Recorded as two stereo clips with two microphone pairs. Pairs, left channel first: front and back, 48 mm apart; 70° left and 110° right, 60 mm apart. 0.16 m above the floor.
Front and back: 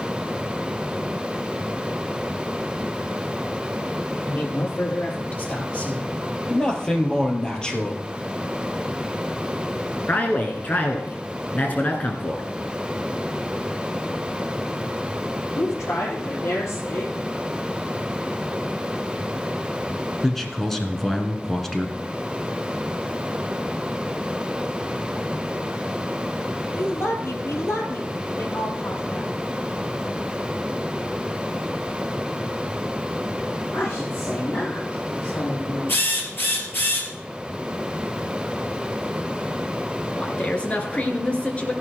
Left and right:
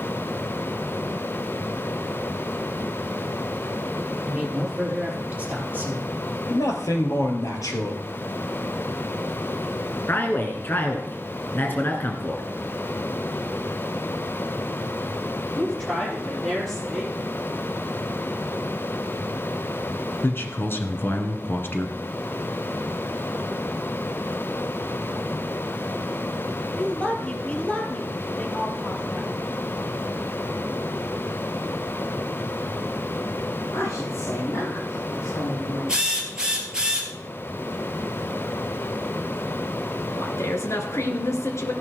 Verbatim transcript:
You need no further effort to stop the scene. Nothing more natural. Try away, try away. That's what I've come for. We've tried it, dare say. Which calls him vile impostor. We love you, we love you. They all talk about it. I should say not. Why, there's enough cream in this situation.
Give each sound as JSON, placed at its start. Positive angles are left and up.
{"t": 4.2, "sound": "a man speaking", "azimuth_deg": -25, "distance_m": 4.0}
{"t": 6.5, "sound": "a man speaking", "azimuth_deg": 70, "distance_m": 3.0}
{"t": 10.1, "sound": "a man speaking", "azimuth_deg": 35, "distance_m": 1.6}
{"t": 15.6, "sound": "a woman speaking", "azimuth_deg": -10, "distance_m": 5.5}
{"t": 20.2, "sound": "a man speaking", "azimuth_deg": 80, "distance_m": 1.7}
{"t": 26.8, "sound": "a woman speaking", "azimuth_deg": 5, "distance_m": 3.0}
{"t": 33.7, "sound": "a woman speaking", "azimuth_deg": 35, "distance_m": 8.5}
{"t": 35.9, "sound": "a drill", "azimuth_deg": -35, "distance_m": 3.0}
{"t": 40.1, "sound": "a woman speaking", "azimuth_deg": 55, "distance_m": 2.5}